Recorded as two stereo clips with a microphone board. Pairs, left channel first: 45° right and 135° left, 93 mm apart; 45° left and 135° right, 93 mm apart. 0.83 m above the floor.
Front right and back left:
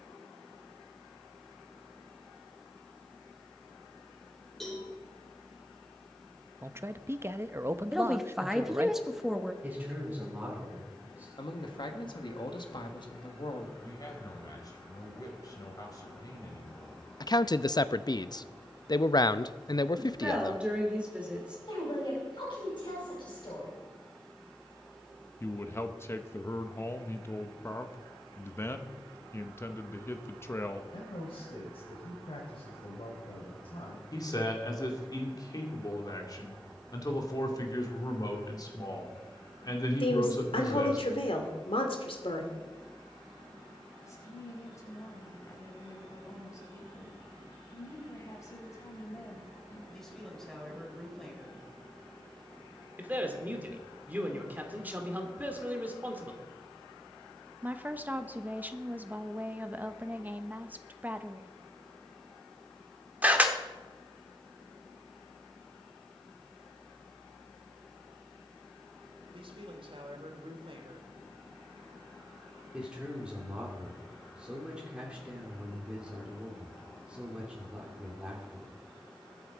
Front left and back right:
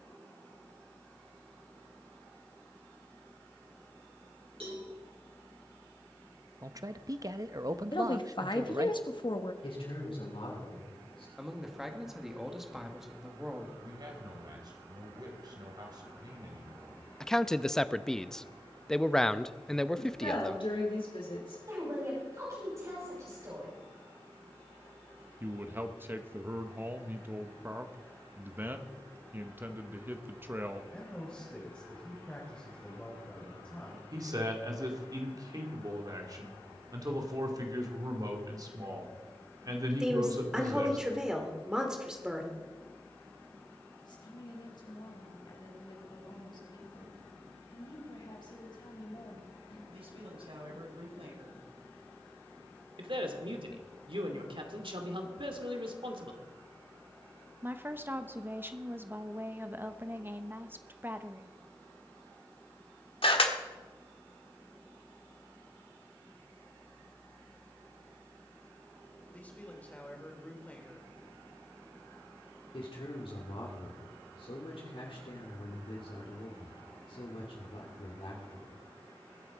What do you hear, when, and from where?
4.6 s a cowbell: 130° right, 7 m
6.6 s a man speaking: 170° right, 0.6 m
7.9 s a woman speaking: 50° left, 1.2 m
9.6 s a man speaking: 60° left, 6.5 m
11.4 s a man speaking: 50° right, 1.5 m
13.8 s a man speaking: 95° right, 3.5 m
17.2 s a man speaking: 35° right, 0.5 m
20.0 s a woman speaking: 60° left, 3 m
21.7 s a woman speaking: 80° right, 5 m
25.4 s a man speaking: 85° right, 1.0 m
30.9 s a man speaking: 30° right, 4 m
34.1 s a man speaking: 90° right, 2.5 m
40.0 s a woman speaking: 50° right, 2.5 m
44.0 s a woman speaking: 10° left, 4 m
49.9 s a man speaking: 130° right, 4 m
53.0 s a man speaking: 155° right, 2 m
57.6 s a woman speaking: 175° right, 0.9 m
63.2 s a camera shutter: 60° left, 1.2 m
69.3 s a man speaking: 120° left, 2.5 m
72.7 s a man speaking: 55° left, 2.5 m